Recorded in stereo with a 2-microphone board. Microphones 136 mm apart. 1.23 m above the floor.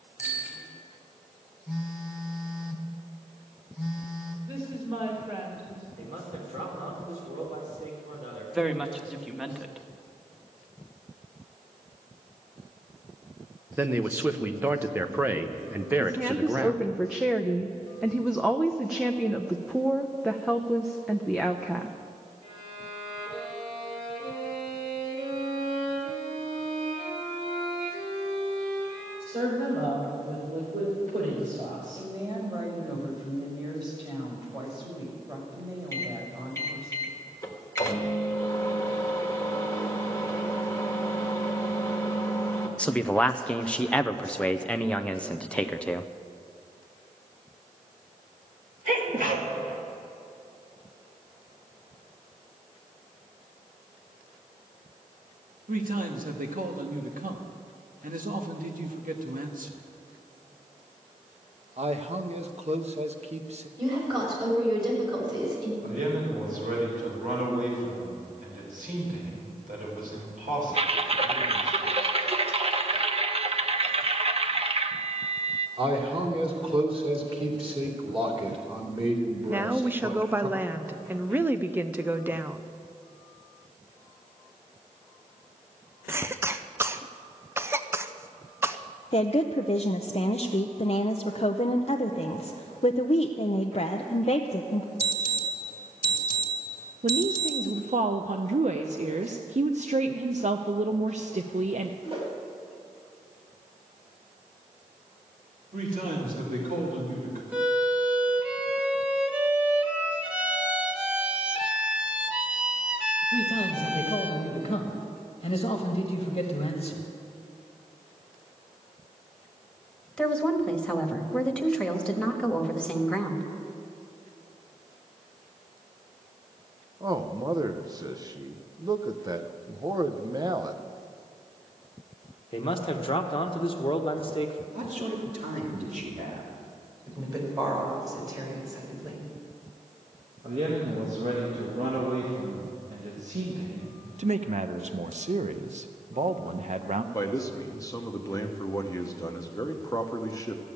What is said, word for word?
This is my friend. They must have dropped onto this world by sitting for another. Very much as if you meant it. Then they would swiftly dart at their prey and bear it to the ground. His hand was open for charity, and he was always the champion of the poor, the helpless, and the outcast. Serve them up with liquid pudding sauce. A man riding over from the nearest town twice a week brought the mail bag on horseback. This will be the last game she ever persuades any young innocent to take her to. Three times have they called on you to come, and as often did you forget to answer. I hung as close as keeps. You have got over your difficulties in... The enemy was ready to run away from him, and it seemed to him that it was impossible to I hung as close as keepsake locket on maiden breast. Now we shall go by land, and really begin to go down. They had good provision of Spanish wheat, bananas, racoven, and other things. With the wheat they made bread and baked it. And... When these things would fall upon Drouet's ears, he would straighten himself a little more stiffly and... Three times have they called on you to come. Three times have they called on you to come, and as often did you forget to answer. There was one place, however, where the two trails did not go over the same ground. Oh, Mother, says she, look at that horrid mallet. They must have dropped onto this world by mistake. What sort of time did she have? It had been borrowed, said Terry excitedly. The enemy was ready to run away from him, and it seemed to him. To make matters more serious, Baldwin had round... By this means, some of the blame for what he has done is very properly shifted.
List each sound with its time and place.
0.2 s a bicycle bell: 20° right (ahead or behind), 4 m
1.7 s a phone buzzing: 5° right (ahead or behind), 1.7 m
4.5 s a woman speaking: 45° right (ahead or behind), 4 m
6.0 s a man speaking: 60° right (ahead or behind), 4 m
8.6 s a woman speaking: 5° right (ahead or behind), 1.2 m
13.8 s a man speaking: 15° right (ahead or behind), 0.8 m
16.0 s a woman speaking: 5° right (ahead or behind), 0.6 m
22.4 s a violin: 40° right (ahead or behind), 5.5 m
29.2 s a woman speaking: 90° right, 4 m
31.9 s a woman speaking: 30° right (ahead or behind), 6 m
35.9 s a microwave: 20° left (ahead or behind), 1.4 m
42.8 s a man speaking: 10° left (ahead or behind), 0.6 m
48.9 s a sneeze: 80° right, 2.5 m
55.7 s a man speaking: 85° right, 1.5 m
61.8 s a man speaking: 55° right (ahead or behind), 0.9 m
63.8 s a woman speaking: 35° right (ahead or behind), 5 m
65.8 s a man speaking: 85° right, 5.5 m
70.8 s typing on a keyboard: 45° right (ahead or behind), 0.7 m
75.8 s a man speaking: 40° right (ahead or behind), 3 m
79.5 s a woman speaking: 15° right (ahead or behind), 0.5 m
86.1 s a cough: 20° right (ahead or behind), 0.5 m
89.1 s a woman speaking: 50° left (ahead or behind), 0.6 m
95.0 s an alarm: 85° left, 1.7 m
97.0 s a woman speaking: 60° right (ahead or behind), 0.5 m
102.0 s a whoosh: 50° right (ahead or behind), 3 m
105.7 s a man speaking: 80° right, 3 m
107.5 s a violin: 10° right (ahead or behind), 0.9 m
113.3 s a man speaking: 45° left (ahead or behind), 1.3 m
120.2 s a woman speaking: 10° left (ahead or behind), 1.4 m
127.0 s a man speaking: 30° right (ahead or behind), 0.8 m
132.5 s a man speaking: 40° left (ahead or behind), 1.1 m
134.7 s a man speaking: 65° right (ahead or behind), 3.5 m
137.1 s a woman speaking: 25° right (ahead or behind), 4.5 m
140.4 s a man speaking: 60° right (ahead or behind), 1.9 m
144.2 s a man speaking: 60° right (ahead or behind), 0.6 m
147.1 s a man speaking: 25° left (ahead or behind), 1.1 m